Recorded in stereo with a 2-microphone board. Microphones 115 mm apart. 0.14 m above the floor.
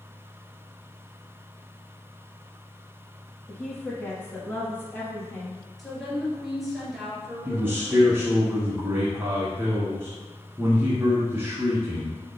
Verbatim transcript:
He forgets that love is everything. So then the queen sent out for... He was scarce over the grey high hills when he heard the shrieking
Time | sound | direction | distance
3.5 | a woman speaking | 15° left (ahead or behind) | 1.5 m
5.8 | a woman speaking | centre (ahead or behind) | 1.8 m
7.5 | a man speaking | 20° right (ahead or behind) | 1.3 m